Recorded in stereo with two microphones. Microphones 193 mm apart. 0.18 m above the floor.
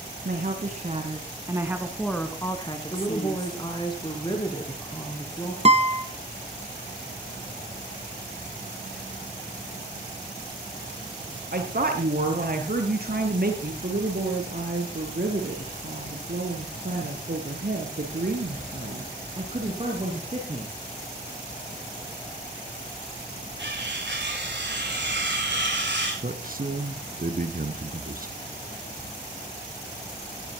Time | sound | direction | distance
0.2 | a woman speaking | 50° right (ahead or behind) | 2.5 m
2.9 | a woman speaking | 25° left (ahead or behind) | 3.5 m
5.7 | a guitar | 30° right (ahead or behind) | 1.5 m
11.5 | a woman speaking | 50° right (ahead or behind) | 3.5 m
13.8 | a woman speaking | 55° right (ahead or behind) | 3 m
19.4 | a man speaking | 30° right (ahead or behind) | 4 m
23.6 | cutlery clinking | 65° right (ahead or behind) | 7.5 m
26.2 | a man speaking | 45° right (ahead or behind) | 2 m